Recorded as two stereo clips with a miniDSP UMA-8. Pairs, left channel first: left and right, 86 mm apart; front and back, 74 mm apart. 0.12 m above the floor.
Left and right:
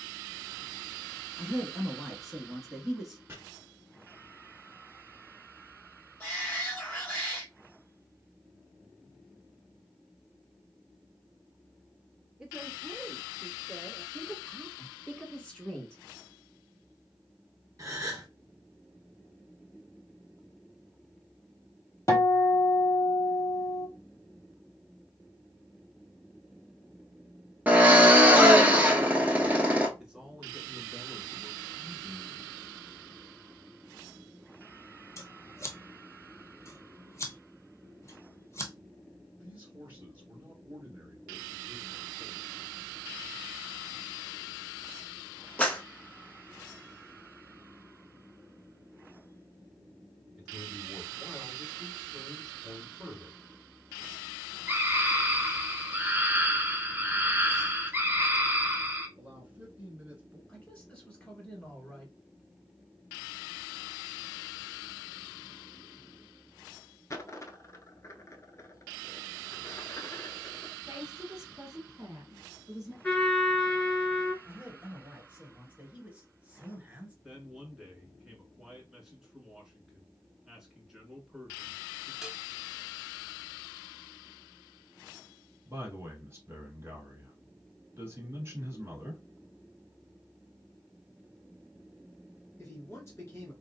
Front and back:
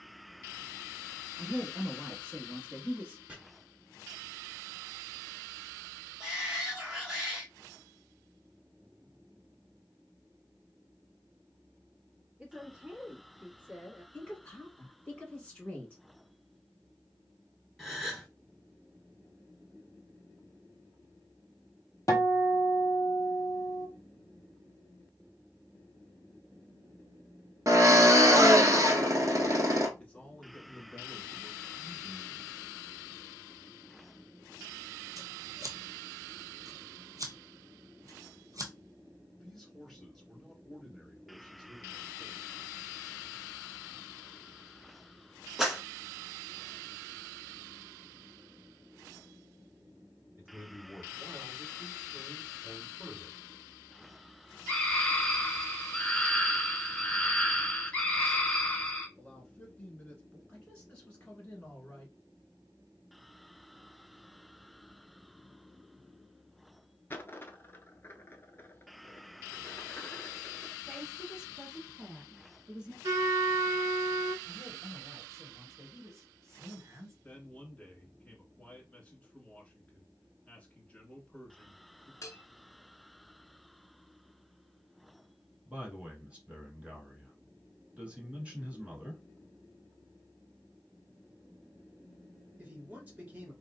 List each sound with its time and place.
1.4 s a man speaking: 175° right, 1.1 m
3.3 s chopping: 130° right, 1.4 m
6.2 s a shout: 115° left, 1.7 m
12.4 s a woman speaking: 160° right, 1.2 m
14.1 s a woman speaking: 25° left, 1.3 m
17.8 s a gasp: 90° right, 1.5 m
22.1 s a guitar: 40° left, 1.0 m
27.7 s a drill: 155° right, 0.8 m
30.0 s a man speaking: 20° right, 1.1 m
35.2 s scissors: 140° left, 0.8 m
39.4 s a man speaking: 75° right, 1.2 m
45.6 s a clap: 110° left, 0.8 m
50.4 s a man speaking: 160° right, 1.8 m
54.7 s a scream: 60° right, 1.2 m
59.2 s a man speaking: 40° right, 1.2 m
60.5 s a man speaking: 45° left, 1.2 m
67.1 s a dropped coin: 45° left, 0.5 m
70.8 s a woman speaking: 105° right, 1.3 m
73.0 s a trumpet: 165° left, 0.6 m
74.5 s a man speaking: 160° right, 1.4 m
77.2 s a man speaking: 20° right, 1.3 m
82.2 s a bell: 10° right, 0.5 m
85.7 s a man speaking: 120° right, 1.3 m
92.6 s a man speaking: 120° left, 1.8 m